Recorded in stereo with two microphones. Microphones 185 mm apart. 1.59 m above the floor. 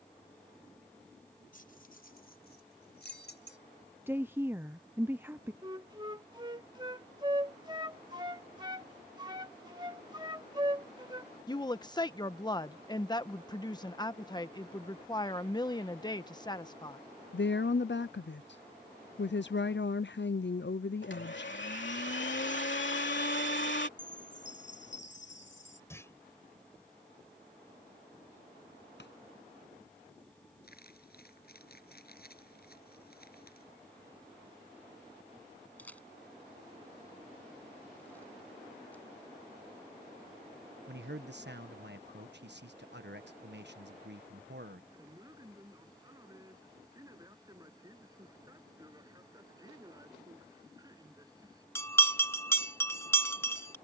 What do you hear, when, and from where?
1.5 s keys jangling: 50° left (ahead or behind); by 3.6 s 75° left (ahead or behind)
4.1 s a woman speaking: 10° right (ahead or behind)
5.6 s a flute: 25° right (ahead or behind)
11.5 s a woman speaking: 20° left (ahead or behind)
17.3 s a woman speaking: 75° left (ahead or behind)
21.0 s a blender: 85° left
24.0 s a chime: 85° left
25.9 s a clunk: 15° left (ahead or behind)
29.0 s a pop: 70° left (ahead or behind)
30.6 s crumpling: 55° left (ahead or behind)
35.8 s a camera shutter: 10° left (ahead or behind)
40.9 s a man speaking: 70° right (ahead or behind)
44.9 s a man speaking: 20° right (ahead or behind)
51.8 s a bell: 15° left (ahead or behind)